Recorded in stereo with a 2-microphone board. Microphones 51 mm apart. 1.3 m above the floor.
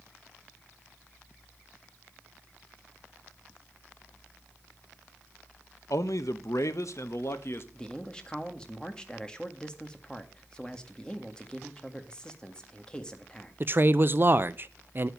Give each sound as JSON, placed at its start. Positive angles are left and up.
{"t": 5.9, "sound": "a man speaking", "side_deg": 75, "distance_m": 0.9}
{"t": 7.7, "sound": "a man speaking", "side_deg": 15, "distance_m": 1.8}
{"t": 13.6, "sound": "a man speaking", "side_deg": -40, "distance_m": 0.6}